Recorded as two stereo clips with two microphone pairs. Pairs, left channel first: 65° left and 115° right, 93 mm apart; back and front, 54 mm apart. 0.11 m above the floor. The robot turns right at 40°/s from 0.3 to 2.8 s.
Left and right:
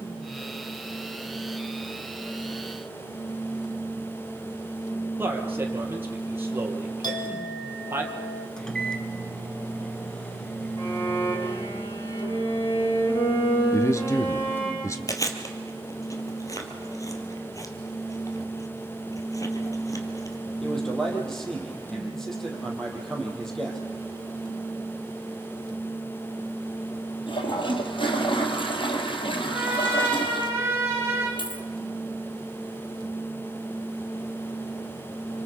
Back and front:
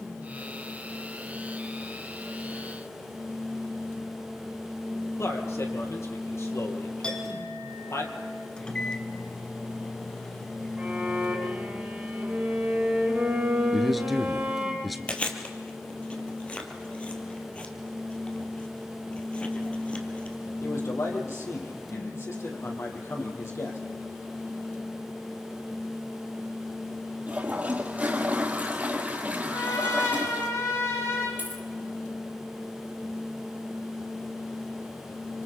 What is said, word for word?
Clark, said Norman, speaking slowly and carefully. Five. It is duty, isn't it? He was delighted to see me and insisted on my becoming his guest.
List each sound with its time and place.
5.2 s a man speaking: 175° right, 3 m
7.0 s a clink: 105° left, 2.5 m
8.6 s a microwave: 135° left, 1.3 m
10.8 s a violin: 70° left, 6.5 m
13.7 s a man speaking: 85° left, 1.5 m
15.1 s chewing: 110° left, 2 m
20.6 s a man speaking: 150° left, 3.5 m
27.3 s a toilet flushing: 55° left, 2.0 m
29.5 s a trumpet: 175° right, 5 m
31.4 s a dropped coin: 50° left, 1.5 m